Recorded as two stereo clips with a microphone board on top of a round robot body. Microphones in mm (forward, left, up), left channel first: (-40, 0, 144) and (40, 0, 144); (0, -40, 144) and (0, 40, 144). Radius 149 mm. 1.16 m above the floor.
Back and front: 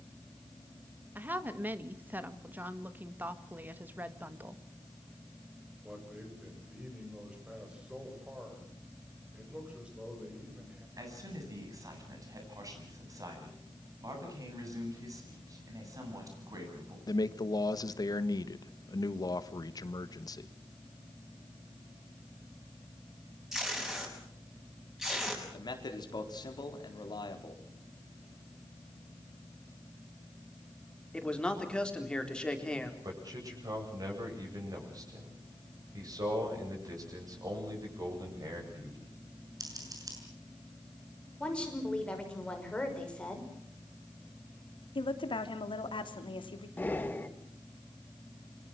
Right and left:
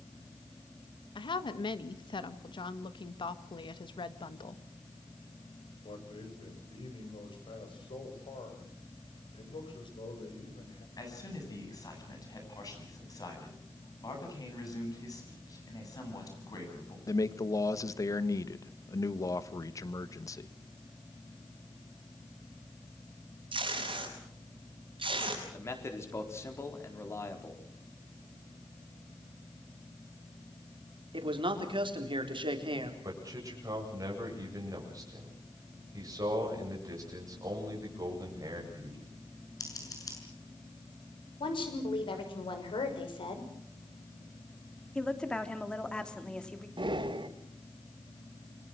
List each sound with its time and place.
1.1 s a woman speaking: 65° right, 1.7 m
5.8 s a man speaking: 75° right, 6.5 m
11.0 s a man speaking: 45° right, 9 m
17.1 s a man speaking: 140° right, 1.4 m
23.5 s tape being pulled: 85° left, 7 m
25.5 s a man speaking: 145° right, 4 m
31.1 s a man speaking: 100° left, 3.5 m
33.0 s a man speaking: 45° left, 8 m
39.6 s scissors: 45° right, 7 m
41.4 s a woman speaking: 100° right, 6 m
45.0 s a woman speaking: 170° right, 3 m
46.8 s breathing: 115° left, 1.6 m